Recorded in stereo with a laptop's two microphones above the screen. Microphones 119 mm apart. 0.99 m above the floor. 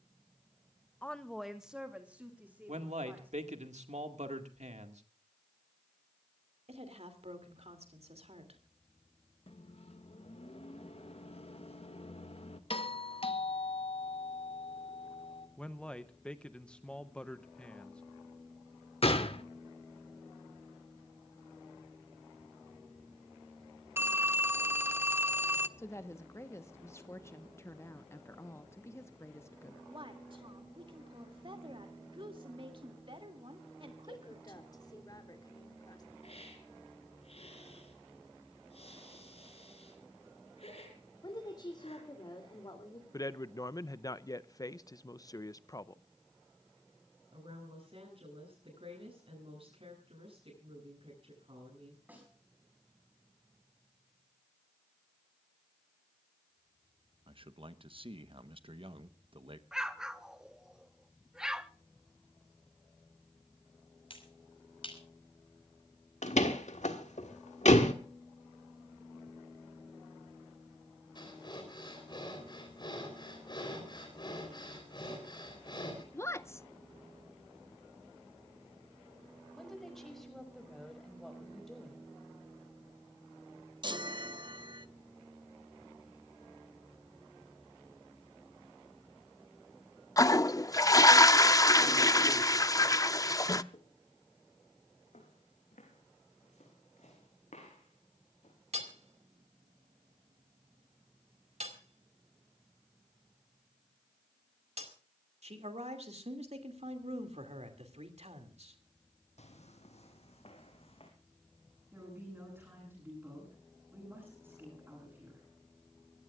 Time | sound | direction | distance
1.0 | a woman speaking | 15° left (ahead or behind) | 0.7 m
2.7 | a man speaking | 70° right (ahead or behind) | 1.9 m
6.7 | a woman speaking | 60° right (ahead or behind) | 3 m
9.5 | a microwave | 55° left (ahead or behind) | 1.1 m
12.7 | a doorbell | 50° left (ahead or behind) | 1.3 m
15.6 | a man speaking | 10° left (ahead or behind) | 0.7 m
19.0 | a gunshot | 55° left (ahead or behind) | 1.0 m
24.0 | a phone ringing | 20° right (ahead or behind) | 0.5 m
25.8 | a woman speaking | 20° left (ahead or behind) | 1.0 m
29.9 | a woman speaking | 45° right (ahead or behind) | 2.5 m
34.0 | a woman speaking | 35° left (ahead or behind) | 3 m
36.2 | a hiss | 55° left (ahead or behind) | 4 m
41.2 | a woman speaking | 35° left (ahead or behind) | 3 m
43.1 | a man speaking | 30° left (ahead or behind) | 0.5 m
47.3 | a woman speaking | 50° right (ahead or behind) | 8 m
52.1 | a snare drum | 15° right (ahead or behind) | 5 m
57.3 | a man speaking | 50° right (ahead or behind) | 1.0 m
59.7 | an explosion | 5° right (ahead or behind) | 1.1 m
64.1 | a finger snap | 50° left (ahead or behind) | 5.5 m
66.2 | a door slam | 75° left (ahead or behind) | 1.6 m
71.2 | breathing | 40° left (ahead or behind) | 4 m
76.1 | a woman speaking | 20° left (ahead or behind) | 0.5 m
79.6 | a woman speaking | 5° left (ahead or behind) | 6 m
83.8 | a chime | 40° right (ahead or behind) | 0.7 m
90.2 | a toilet flushing | 30° left (ahead or behind) | 0.5 m
93.7 | footsteps | 75° left (ahead or behind) | 4 m
98.7 | hammering | 60° right (ahead or behind) | 2 m
105.4 | a man speaking | 65° right (ahead or behind) | 2.5 m
109.4 | footsteps | 65° left (ahead or behind) | 2.5 m
111.9 | a woman speaking | 15° right (ahead or behind) | 10 m